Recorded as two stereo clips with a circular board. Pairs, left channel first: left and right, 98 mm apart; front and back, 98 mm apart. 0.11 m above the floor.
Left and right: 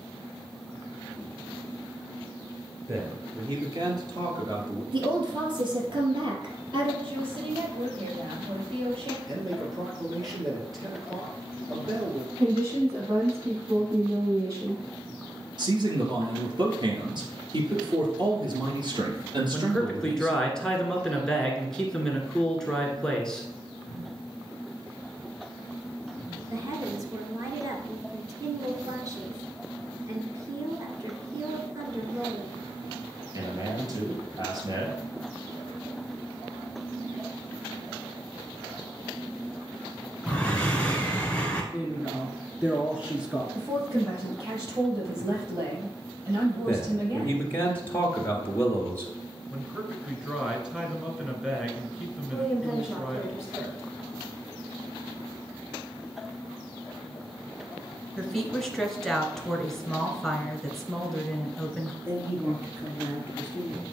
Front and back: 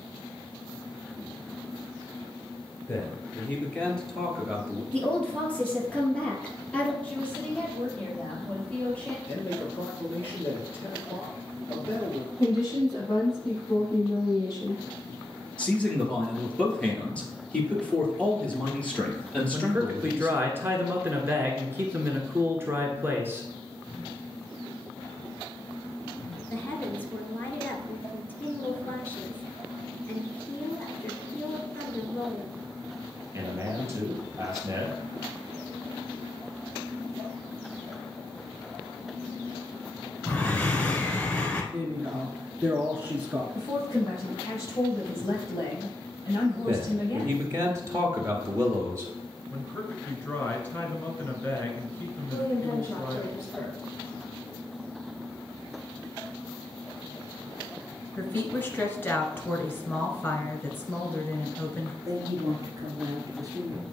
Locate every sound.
2.9 s a man speaking: 45° right, 2 m; by 4.8 s 95° right, 2.5 m
4.9 s a woman speaking: 75° right, 2.5 m
7.0 s a woman speaking: 75° right, 3.5 m
9.3 s a man speaking: 60° right, 3 m
12.4 s a woman speaking: 40° right, 4 m
15.6 s a man speaking: 75° right, 2.5 m
19.5 s a man speaking: 165° left, 1.4 m
26.5 s a woman speaking: 60° right, 1.5 m
33.3 s a man speaking: 130° right, 2.5 m
40.3 s breathing: 45° left, 1.1 m
41.7 s a woman speaking: 150° right, 1.3 m
43.5 s a woman speaking: 45° right, 3 m
46.7 s a man speaking: 150° left, 1.5 m
49.5 s a man speaking: 25° right, 1.5 m
52.3 s a woman speaking: 10° right, 1.2 m
58.2 s a woman speaking: 10° left, 1.2 m
62.0 s a man speaking: 150° right, 2 m